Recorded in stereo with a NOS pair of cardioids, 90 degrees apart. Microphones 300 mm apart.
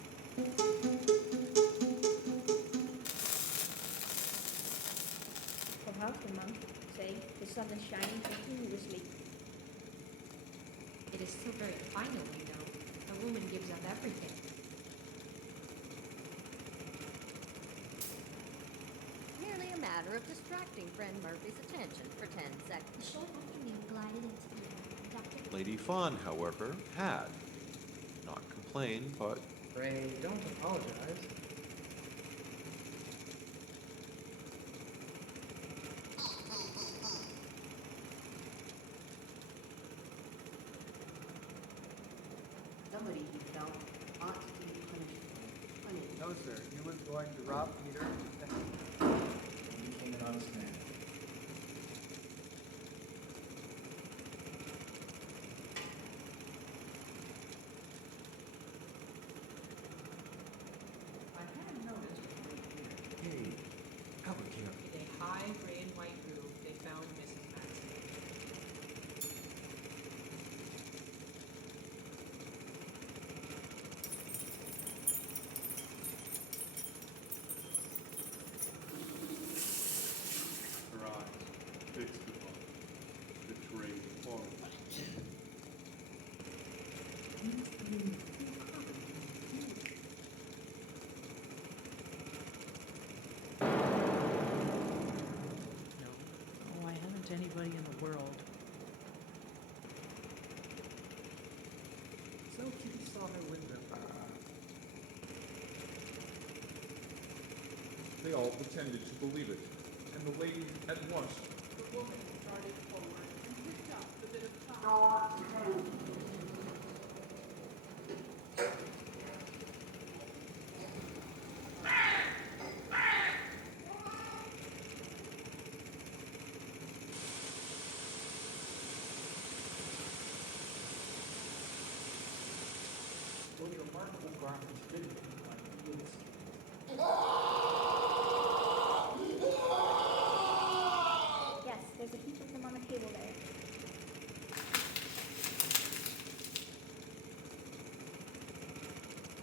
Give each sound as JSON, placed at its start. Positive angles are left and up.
{"t": 0.4, "sound": "a guitar", "azimuth_deg": -45, "distance_m": 1.6}
{"t": 3.0, "sound": "frying", "azimuth_deg": 70, "distance_m": 0.8}
{"t": 5.9, "sound": "a woman speaking", "azimuth_deg": 25, "distance_m": 1.0}
{"t": 8.0, "sound": "a drawer", "azimuth_deg": -50, "distance_m": 1.5}
{"t": 11.1, "sound": "a woman speaking", "azimuth_deg": -70, "distance_m": 1.3}
{"t": 18.0, "sound": "a dropped coin", "azimuth_deg": -65, "distance_m": 3.0}
{"t": 19.4, "sound": "a woman speaking", "azimuth_deg": -30, "distance_m": 0.5}
{"t": 23.0, "sound": "a woman speaking", "azimuth_deg": -50, "distance_m": 0.9}
{"t": 25.5, "sound": "a man speaking", "azimuth_deg": 0, "distance_m": 0.7}
{"t": 29.8, "sound": "a man speaking", "azimuth_deg": -35, "distance_m": 1.3}
{"t": 36.2, "sound": "laughter", "azimuth_deg": -30, "distance_m": 2.0}
{"t": 42.9, "sound": "a man speaking", "azimuth_deg": -65, "distance_m": 3.0}
{"t": 46.2, "sound": "a man speaking", "azimuth_deg": 5, "distance_m": 1.1}
{"t": 47.5, "sound": "hammering", "azimuth_deg": -55, "distance_m": 3.5}
{"t": 49.7, "sound": "a man speaking", "azimuth_deg": -60, "distance_m": 3.0}
{"t": 55.8, "sound": "a snare drum", "azimuth_deg": -40, "distance_m": 3.0}
{"t": 61.3, "sound": "a man speaking", "azimuth_deg": -25, "distance_m": 2.5}
{"t": 63.2, "sound": "a man speaking", "azimuth_deg": -70, "distance_m": 1.0}
{"t": 64.8, "sound": "a woman speaking", "azimuth_deg": -60, "distance_m": 1.4}
{"t": 69.2, "sound": "a chime", "azimuth_deg": -65, "distance_m": 3.5}
{"t": 74.0, "sound": "keys jangling", "azimuth_deg": 0, "distance_m": 1.4}
{"t": 78.8, "sound": "a running tap", "azimuth_deg": -55, "distance_m": 2.5}
{"t": 80.9, "sound": "a man speaking", "azimuth_deg": -5, "distance_m": 1.6}
{"t": 84.6, "sound": "a sneeze", "azimuth_deg": 20, "distance_m": 0.9}
{"t": 87.4, "sound": "a woman speaking", "azimuth_deg": 60, "distance_m": 1.2}
{"t": 89.8, "sound": "a finger snap", "azimuth_deg": -30, "distance_m": 0.8}
{"t": 93.6, "sound": "an explosion", "azimuth_deg": 5, "distance_m": 0.8}
{"t": 96.0, "sound": "a woman speaking", "azimuth_deg": 40, "distance_m": 0.5}
{"t": 102.5, "sound": "a man speaking", "azimuth_deg": -40, "distance_m": 1.1}
{"t": 103.9, "sound": "boiling", "azimuth_deg": 50, "distance_m": 0.6}
{"t": 108.2, "sound": "a man speaking", "azimuth_deg": -40, "distance_m": 0.9}
{"t": 111.8, "sound": "a woman speaking", "azimuth_deg": -50, "distance_m": 3.0}
{"t": 114.8, "sound": "a sliding door", "azimuth_deg": -30, "distance_m": 0.7}
{"t": 121.0, "sound": "a bird", "azimuth_deg": -15, "distance_m": 1.9}
{"t": 123.8, "sound": "a cat meowing", "azimuth_deg": 40, "distance_m": 1.6}
{"t": 127.1, "sound": "a hiss", "azimuth_deg": -20, "distance_m": 2.0}
{"t": 133.6, "sound": "a man speaking", "azimuth_deg": -60, "distance_m": 3.5}
{"t": 136.9, "sound": "a scream", "azimuth_deg": -45, "distance_m": 1.9}
{"t": 141.6, "sound": "a woman speaking", "azimuth_deg": 5, "distance_m": 1.6}
{"t": 144.5, "sound": "crumpling", "azimuth_deg": 65, "distance_m": 1.1}